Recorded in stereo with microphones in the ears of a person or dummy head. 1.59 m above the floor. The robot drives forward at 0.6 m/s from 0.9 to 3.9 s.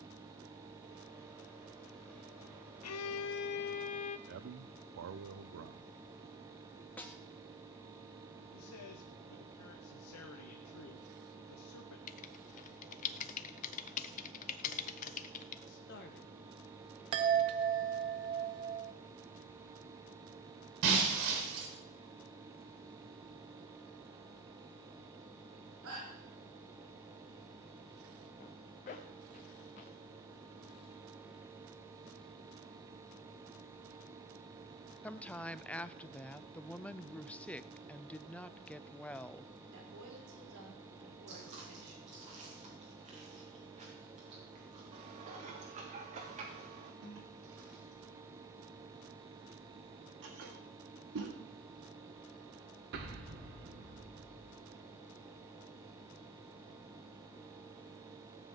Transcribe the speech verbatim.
Evan Barwell Brown. He says, with apparent sincerity and truth, the serpent started. Some time after that, the woman grew sick and did not get well. And boil it till done before it's finished.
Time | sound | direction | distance
2.8 | a violin | 85° left | 0.6 m
4.3 | a man speaking | 65° right (ahead or behind) | 0.7 m
7.0 | a snare drum | 10° left (ahead or behind) | 1.2 m
8.5 | a man speaking | 80° left | 1.1 m
12.1 | writing | 40° left (ahead or behind) | 1.0 m
15.7 | a man speaking | 60° left (ahead or behind) | 2 m
17.1 | a chime | 30° right (ahead or behind) | 0.6 m
20.8 | breaking glass | 65° right (ahead or behind) | 3.5 m
25.8 | a shout | 70° right (ahead or behind) | 4.5 m
28.4 | a zipper | 30° left (ahead or behind) | 1.1 m
35.0 | a woman speaking | 5° left (ahead or behind) | 0.5 m
39.7 | a woman speaking | 60° right (ahead or behind) | 4.5 m
41.3 | chewing | 35° right (ahead or behind) | 3 m
44.9 | dishes clattering | 35° right (ahead or behind) | 2.5 m
47.0 | a toilet flushing | 65° right (ahead or behind) | 2.5 m
52.9 | an explosion | 50° right (ahead or behind) | 1.6 m